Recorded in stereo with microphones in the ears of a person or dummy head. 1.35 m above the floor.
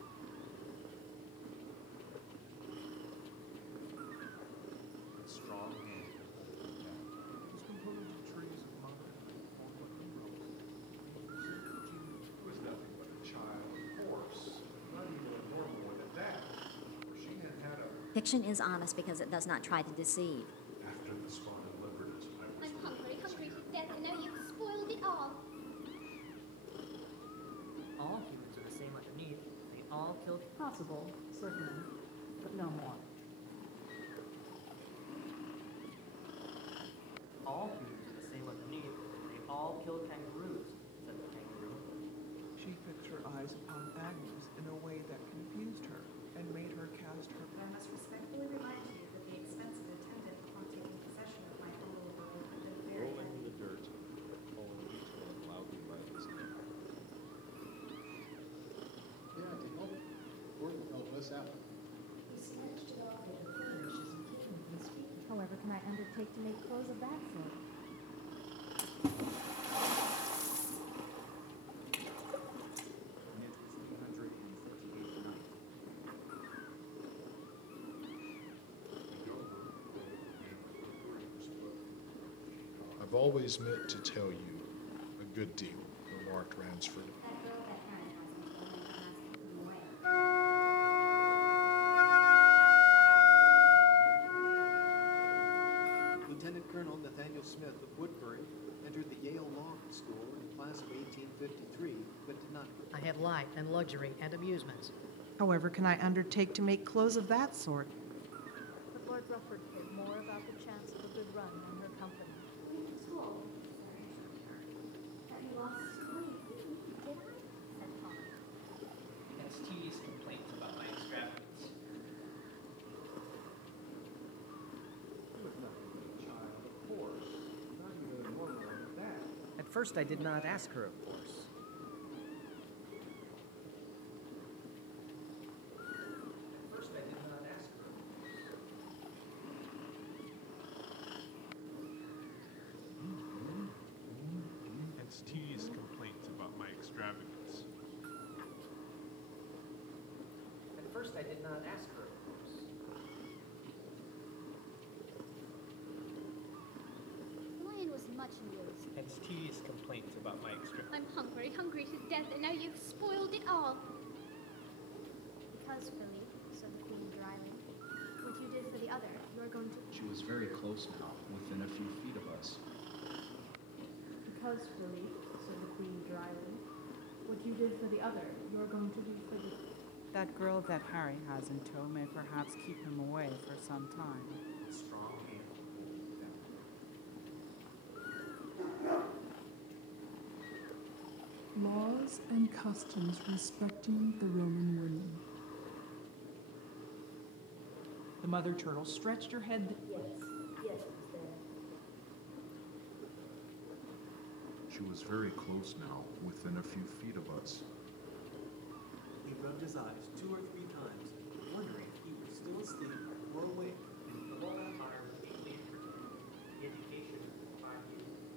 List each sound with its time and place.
5.2 s a man speaking: 20° left (ahead or behind), 2 m
7.4 s a man speaking: 85° right, 1.7 m
12.4 s a man speaking: 50° right (ahead or behind), 5 m
18.1 s a woman speaking: 50° left (ahead or behind), 0.5 m
20.8 s a man speaking: 80° right, 5 m
22.6 s a woman speaking: 25° right (ahead or behind), 3 m
28.0 s a man speaking: 85° right, 1.2 m
30.6 s a woman speaking: 10° left (ahead or behind), 1.4 m
37.5 s a man speaking: 10° left (ahead or behind), 2.5 m
42.6 s a woman speaking: 15° right (ahead or behind), 1.6 m
47.6 s a woman speaking: 60° right (ahead or behind), 5.5 m
52.9 s a man speaking: 20° right (ahead or behind), 1.3 m
59.3 s a man speaking: 20° right (ahead or behind), 2.5 m
62.3 s a woman speaking: 70° right (ahead or behind), 8.5 m
65.3 s a woman speaking: 35° right (ahead or behind), 0.9 m
68.8 s a splash: 15° right (ahead or behind), 1.5 m
73.3 s a man speaking: 65° right (ahead or behind), 1.1 m
79.1 s a man speaking: 55° right (ahead or behind), 5 m
83.0 s a man speaking: 55° left (ahead or behind), 1.0 m
87.2 s a woman speaking: 75° right (ahead or behind), 6 m
90.0 s a flute: 75° left (ahead or behind), 0.9 m
96.3 s a man speaking: 10° left (ahead or behind), 1.4 m
102.9 s a man speaking: 60° left (ahead or behind), 0.9 m
105.4 s a woman speaking: 55° right (ahead or behind), 0.6 m
108.9 s a woman speaking: 50° left (ahead or behind), 0.9 m
112.6 s a woman speaking: 65° right (ahead or behind), 5 m
116.5 s a woman speaking: 15° right (ahead or behind), 3 m
119.4 s a man speaking: 45° right (ahead or behind), 5.5 m
125.4 s a man speaking: 35° right (ahead or behind), 2 m
129.6 s a man speaking: 50° right (ahead or behind), 0.5 m
136.5 s a man speaking: 50° right (ahead or behind), 7.5 m
142.7 s a man speaking: 35° right (ahead or behind), 1.6 m
145.0 s a man speaking: 70° left (ahead or behind), 1.0 m
150.8 s a man speaking: 10° right (ahead or behind), 4 m
157.6 s a woman speaking: 20° right (ahead or behind), 0.9 m
159.0 s a man speaking: 30° left (ahead or behind), 1.2 m
160.9 s a woman speaking: 50° right (ahead or behind), 0.9 m
165.5 s a woman speaking: 60° right (ahead or behind), 1.5 m
169.9 s a man speaking: 25° right (ahead or behind), 3 m
174.3 s a woman speaking: 50° right (ahead or behind), 1.4 m
180.1 s a woman speaking: 60° left (ahead or behind), 0.6 m
184.6 s a man speaking: 60° right (ahead or behind), 5.5 m
188.6 s a dog barking: 60° right (ahead or behind), 6.5 m
191.6 s a woman speaking: 65° right (ahead or behind), 0.7 m
198.2 s a woman speaking: 30° right (ahead or behind), 1.1 m
199.8 s a woman speaking: 15° right (ahead or behind), 4.5 m
204.7 s a man speaking: 80° right, 1.1 m
209.2 s a man speaking: 70° right (ahead or behind), 3 m
214.3 s a man speaking: 50° right (ahead or behind), 6 m